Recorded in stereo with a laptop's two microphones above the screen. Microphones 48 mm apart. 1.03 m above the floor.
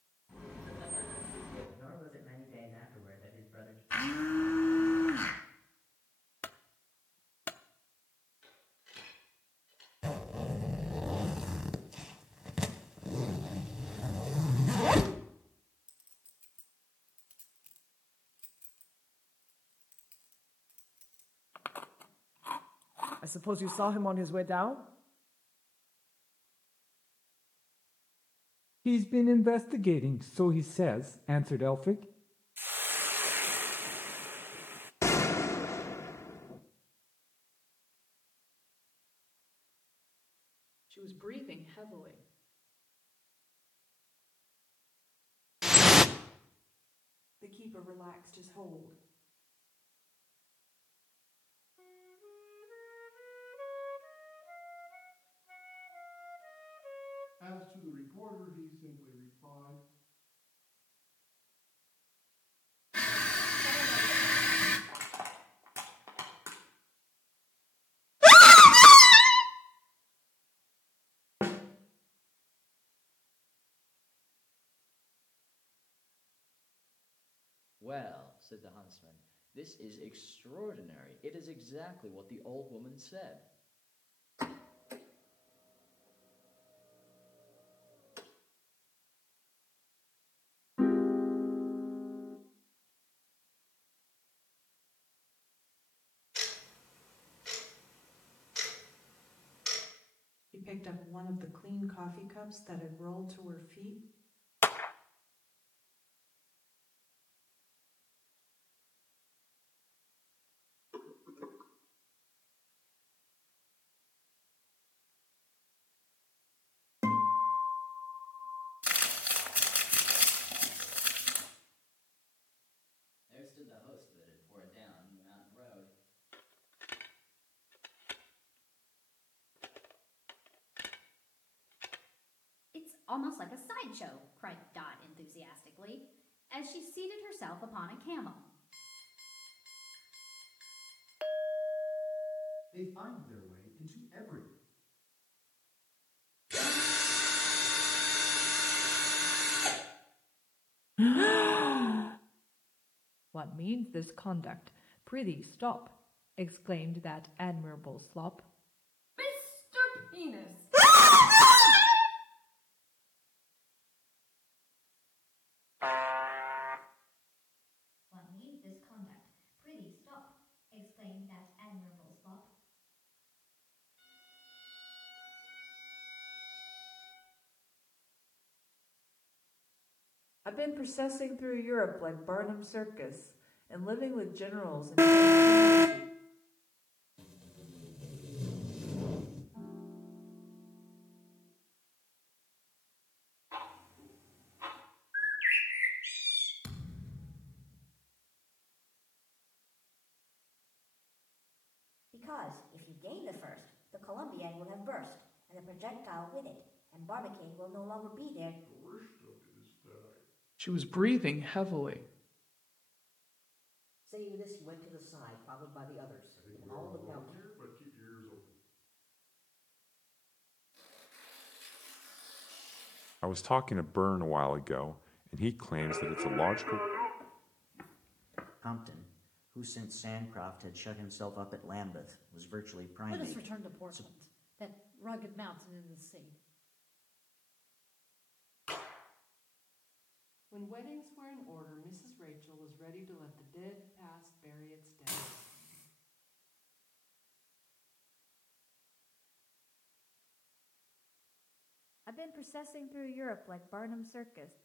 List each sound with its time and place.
0.3 s laughter: 5° right (ahead or behind), 8 m
1.7 s a man speaking: 5° left (ahead or behind), 10 m
3.9 s a blender: 30° left (ahead or behind), 1.8 m
6.4 s a clunk: 35° left (ahead or behind), 0.6 m
8.4 s a dropped coin: 5° right (ahead or behind), 6.5 m
10.0 s a zipper: 10° right (ahead or behind), 0.9 m
15.9 s a clink: 25° right (ahead or behind), 1.5 m
21.6 s chewing: 40° left (ahead or behind), 0.6 m
23.2 s a woman speaking: 40° right (ahead or behind), 0.7 m
28.9 s a man speaking: 15° left (ahead or behind), 0.6 m
32.6 s a hiss: 40° right (ahead or behind), 0.6 m
35.0 s a gunshot: 70° left (ahead or behind), 0.9 m
40.9 s a woman speaking: 20° right (ahead or behind), 3 m
45.6 s dripping: 10° right (ahead or behind), 0.6 m
47.4 s a woman speaking: 40° right (ahead or behind), 3 m
51.8 s a flute: 15° right (ahead or behind), 2.5 m
57.4 s a man speaking: 20° right (ahead or behind), 8 m
62.9 s crushing: 20° left (ahead or behind), 1.3 m
64.9 s crushing: 70° right (ahead or behind), 3 m
68.2 s a scream: 15° left (ahead or behind), 1.1 m
71.4 s a snare drum: 55° right (ahead or behind), 1.3 m
77.8 s a man speaking: 20° right (ahead or behind), 1.2 m
84.4 s a pop: 70° right (ahead or behind), 1.4 m
90.8 s a piano: 10° left (ahead or behind), 2.5 m
96.3 s ticking: 5° left (ahead or behind), 4 m
100.5 s a woman speaking: 20° right (ahead or behind), 3 m
104.6 s a clap: 50° left (ahead or behind), 0.6 m
110.9 s a rattle: 50° right (ahead or behind), 2 m
117.0 s a guitar: 70° right (ahead or behind), 1.7 m
118.8 s crumpling: 35° right (ahead or behind), 3.5 m
123.3 s a man speaking: 5° right (ahead or behind), 7.5 m
126.3 s a dropped coin: 45° left (ahead or behind), 0.9 m
132.7 s a woman speaking: 35° left (ahead or behind), 1.9 m
138.7 s an alarm clock: 25° right (ahead or behind), 3.5 m
141.2 s a clink: 30° right (ahead or behind), 0.8 m
142.7 s a man speaking: 10° left (ahead or behind), 9.5 m
146.5 s a drill: centre (ahead or behind), 3.5 m
151.0 s a gasp: 45° left (ahead or behind), 0.6 m
153.3 s a woman speaking: 35° left (ahead or behind), 0.7 m
159.2 s a shout: 25° right (ahead or behind), 2.5 m
160.7 s a scream: 55° right (ahead or behind), 1.1 m
165.8 s a buzzer: 45° right (ahead or behind), 1.1 m
168.1 s a woman speaking: 15° left (ahead or behind), 8.5 m
174.0 s a violin: 5° right (ahead or behind), 4.5 m
180.4 s a woman speaking: 55° left (ahead or behind), 1.6 m
185.0 s an alarm: 55° right (ahead or behind), 0.9 m
187.2 s tape being pulled: 15° right (ahead or behind), 1.2 m
189.5 s a piano: 60° right (ahead or behind), 4.5 m
193.5 s ticking: 70° right (ahead or behind), 2.5 m
195.1 s a bird: 55° right (ahead or behind), 1.9 m
196.6 s a thud: 15° left (ahead or behind), 1.8 m
202.1 s a woman speaking: 70° right (ahead or behind), 5 m
208.6 s a man speaking: 20° right (ahead or behind), 8.5 m
210.6 s a woman speaking: 20° right (ahead or behind), 0.7 m
214.1 s a man speaking: 60° right (ahead or behind), 4 m
216.4 s a man speaking: 30° right (ahead or behind), 7.5 m
220.7 s tearing paper: 5° left (ahead or behind), 6 m
223.2 s a man speaking: 15° left (ahead or behind), 0.5 m
225.8 s singing: 60° right (ahead or behind), 2.5 m
227.2 s footsteps: 35° left (ahead or behind), 1.7 m; by 228.5 s 20° left (ahead or behind), 1.1 m
228.6 s a man speaking: 65° right (ahead or behind), 1.5 m
233.1 s a man speaking: 50° right (ahead or behind), 1.5 m
238.7 s a clap: 25° left (ahead or behind), 8 m
240.5 s a woman speaking: 25° left (ahead or behind), 3 m
245.1 s dishes clattering: 10° left (ahead or behind), 5.5 m
252.1 s a woman speaking: 50° left (ahead or behind), 0.9 m